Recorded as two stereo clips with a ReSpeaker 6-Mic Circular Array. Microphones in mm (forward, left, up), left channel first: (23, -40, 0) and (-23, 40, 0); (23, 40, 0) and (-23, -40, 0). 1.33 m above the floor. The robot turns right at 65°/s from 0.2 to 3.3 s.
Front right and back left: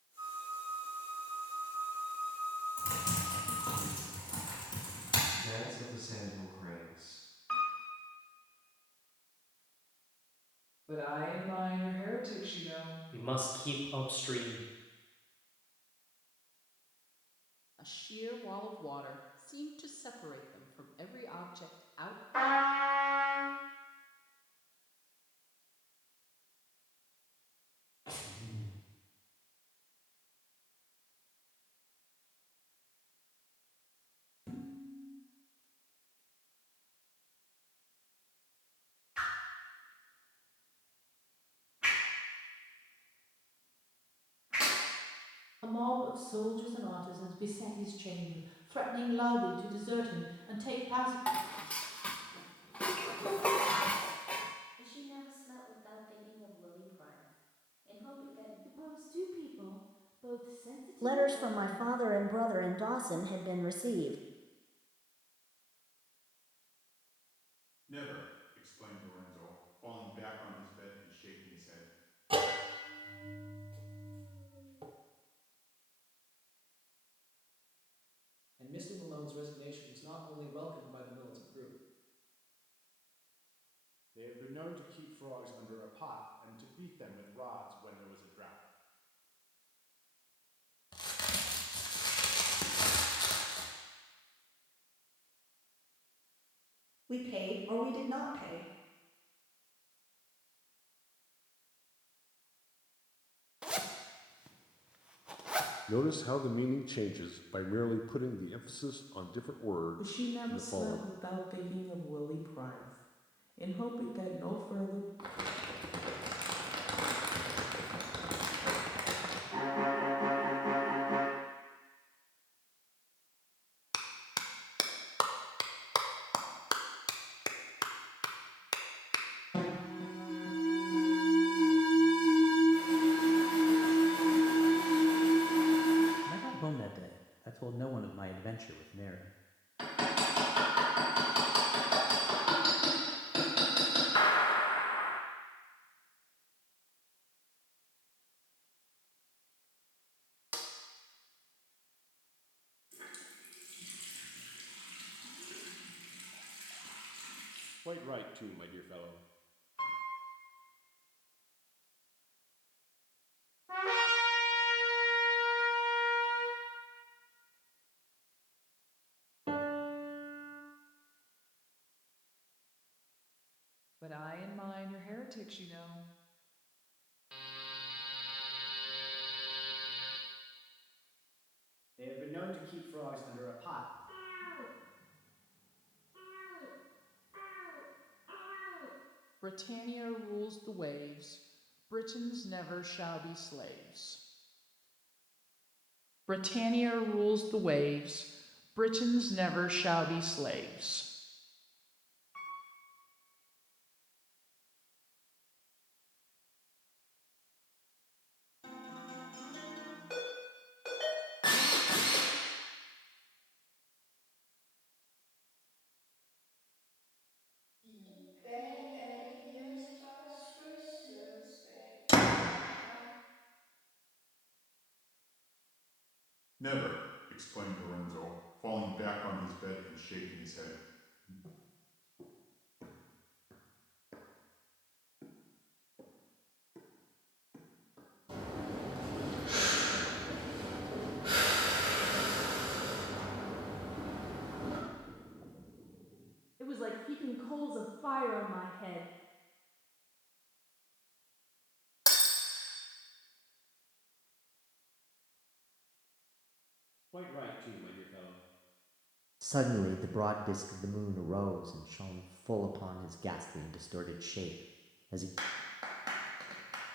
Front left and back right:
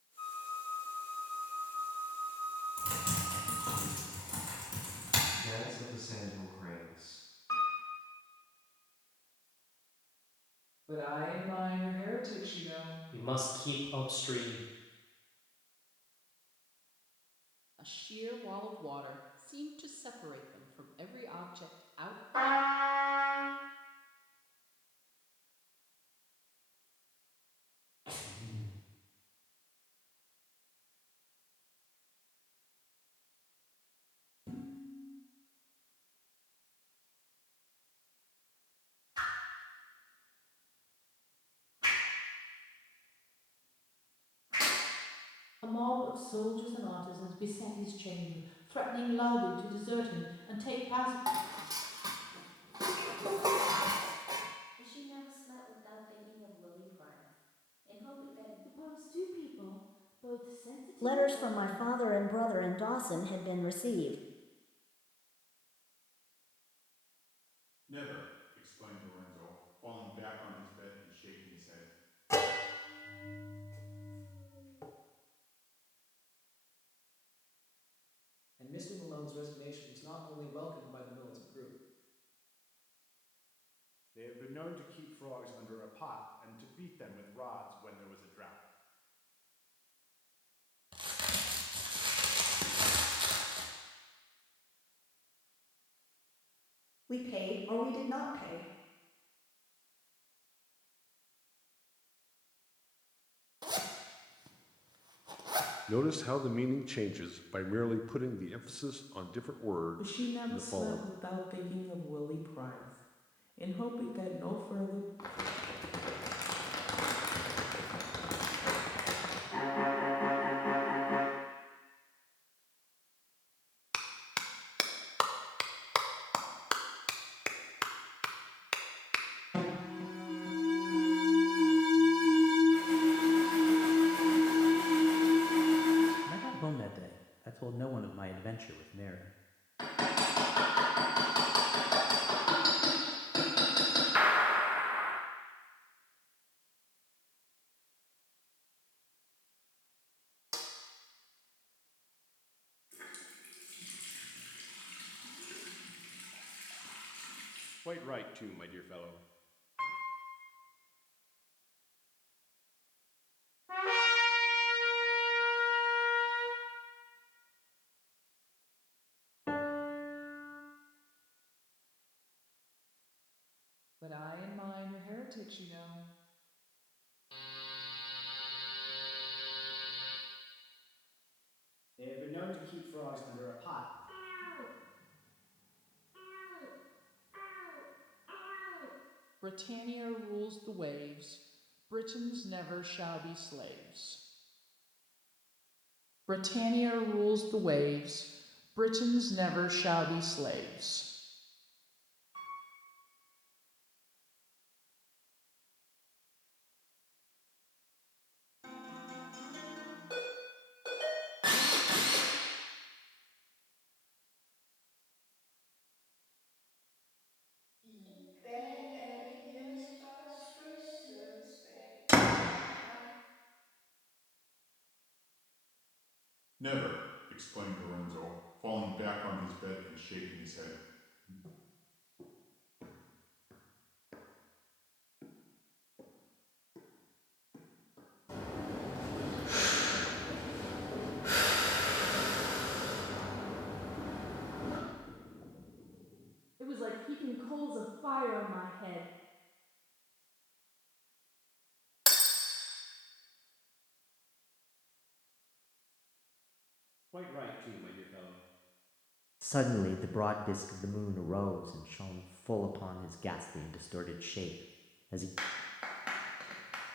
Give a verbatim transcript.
Dance of the Sandhill Cranes. But I and mine are heretics, you know. We must keep upstream. A sheer wall of water seemed to separate them from every object out. A mob of soldiers and artisans beset his chamber, threatening loudly to desert him and take passage. She never slept without thinking of Lily Price, and hoping that suppose two people, both sensitive. Letters from my father and brother in Dawson had been received. Never, exclaimed Lorenzo, falling back on his bed and shaking his head. And Mister Malone's resignation was not only welcomed by the militant group. They have been known to keep frogs under a pot and to beat them with rods when there was a drought. We paid or we did not pay. Notice how the meaning changes by merely putting the emphasis on different words. But she never slept without thinking of Willie Price, in hoping that no further. Told no one of my adventure with Mary. Quite right, too, my dear fellow. But I and mine are heretics, you know. They have been known to keep frogs under a pot. Britannia rules the waves. Britons never shall be slaves. Britannia rules the waves. Britons never shall be slaves. Never, exclaimed Lorenzo, falling back on his bed and shaking his head. It was like heaping coals of fire on my head. Quite right, too, my dear fellow. Suddenly, the broad disk of the moon arose and shone full upon his ghastly and distorted shape as he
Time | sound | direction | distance
0.2 | a flute | 80° left | 0.7 m
2.8 | typing on a keyboard | 125° right | 2.5 m
5.3 | a man speaking | 145° left | 4 m
7.5 | a piano | 15° left | 1.8 m
10.9 | a woman speaking | 165° right | 3.5 m
13.1 | a man speaking | 10° left | 1.6 m
17.8 | a woman speaking | 100° right | 0.9 m
22.3 | a trumpet | 155° right | 3 m
28.1 | breathing | 100° right | 1.8 m
34.5 | dishes clattering | 145° right | 3.5 m
39.2 | a whoosh | 160° right | 2.5 m
45.6 | a woman speaking | 85° left | 1.8 m
51.3 | dishes clattering | 130° right | 0.6 m
54.8 | a woman speaking | 160° right | 4 m
58.6 | a woman speaking | 80° left | 1.2 m
61.0 | a woman speaking | 80° left | 0.8 m
67.9 | a man speaking | 145° right | 4 m
72.3 | a bell | 120° left | 0.7 m
78.6 | a man speaking | 110° left | 1.8 m
84.2 | a man speaking | 130° left | 1.2 m
90.9 | a crack | 95° right | 1.0 m
97.1 | a woman speaking | 110° left | 2.0 m
103.6 | a zipper | 160° right | 0.7 m
105.9 | a man speaking | 40° right | 0.6 m
110.0 | a woman speaking | 5° right | 1.4 m
115.2 | crumpling | 100° left | 1.0 m
119.5 | a violin | 125° left | 1.7 m
123.9 | a clap | 20° right | 0.6 m
129.5 | an alarm | 40° right | 2.5 m
136.3 | a man speaking | 5° right | 0.5 m
139.8 | hammering | 105° left | 2.5 m
144.2 | a gunshot | 50° right | 0.7 m
150.5 | a snare drum | 170° right | 0.8 m
152.9 | a running tap | 130° left | 1.5 m
157.8 | a man speaking | 140° left | 0.7 m
159.8 | a piano | 50° right | 3 m
163.7 | a trumpet | 175° left | 2.5 m
169.5 | a piano | 125° left | 0.7 m
174.0 | a woman speaking | 155° right | 1.0 m
177.3 | a buzzer | 40° left | 1.1 m
182.0 | a man speaking | 45° left | 1.9 m
183.9 | a cat meowing | 165° left | 3.5 m
189.4 | a woman speaking | 100° right | 0.7 m
196.3 | a woman speaking | 160° right | 0.7 m
202.3 | a piano | 140° right | 2.5 m
208.6 | a guitar | 75° right | 2.5 m
210.1 | a ringtone | 155° right | 4.5 m
211.4 | a drill | 90° right | 1.3 m
217.8 | singing | 145° left | 4 m
222.1 | a door slam | 55° right | 1.6 m
226.6 | a man speaking | 110° right | 1.9 m
231.4 | footsteps | straight behind | 2.5 m
238.3 | breathing | 120° left | 2.5 m
244.9 | a splash | 60° left | 0.8 m
246.6 | a woman speaking | 140° right | 0.9 m
252.1 | breaking glass | 30° right | 2 m
257.1 | a man speaking | 60° right | 1.1 m
259.4 | a man speaking | 120° left | 0.5 m
265.4 | a clap | 160° left | 1.3 m